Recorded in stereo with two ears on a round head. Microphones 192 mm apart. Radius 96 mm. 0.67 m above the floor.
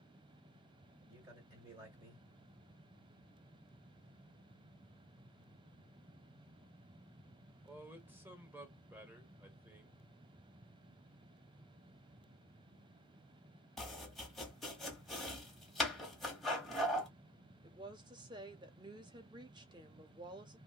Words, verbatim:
You got an enemy like me? Well, it's some but better, I think. It was to say that news had reached him of Wallace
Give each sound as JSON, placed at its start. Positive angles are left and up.
{"t": 1.0, "sound": "a man speaking", "side_deg": -30, "distance_m": 2.5}
{"t": 7.7, "sound": "a man speaking", "side_deg": -10, "distance_m": 0.9}
{"t": 13.8, "sound": "chopping", "side_deg": 0, "distance_m": 0.9}
{"t": 17.6, "sound": "a woman speaking", "side_deg": -20, "distance_m": 0.7}